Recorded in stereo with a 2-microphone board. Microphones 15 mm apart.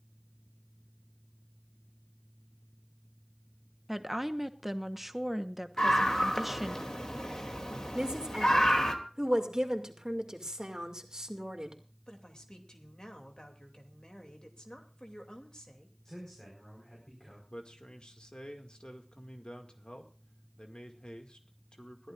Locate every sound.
3.9 s a woman speaking: 5° right (ahead or behind), 1.1 m
5.8 s a scream: 35° left (ahead or behind), 3 m
8.0 s a woman speaking: 50° right (ahead or behind), 2.5 m
12.1 s a woman speaking: 55° left (ahead or behind), 3 m
16.1 s a man speaking: 20° left (ahead or behind), 4.5 m
17.5 s a man speaking: 80° left, 2 m